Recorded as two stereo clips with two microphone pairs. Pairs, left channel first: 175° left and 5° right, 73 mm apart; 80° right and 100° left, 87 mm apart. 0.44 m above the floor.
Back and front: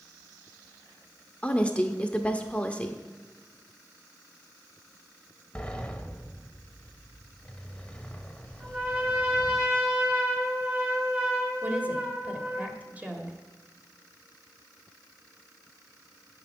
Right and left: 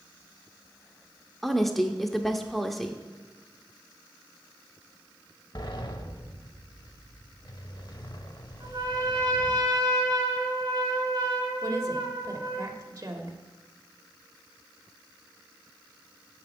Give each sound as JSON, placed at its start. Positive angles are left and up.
{"t": 1.4, "sound": "a woman speaking", "azimuth_deg": -165, "distance_m": 0.8}
{"t": 5.5, "sound": "a sliding door", "azimuth_deg": -115, "distance_m": 0.7}
{"t": 8.6, "sound": "a trumpet", "azimuth_deg": 60, "distance_m": 5.0}
{"t": 11.6, "sound": "a woman speaking", "azimuth_deg": 60, "distance_m": 1.4}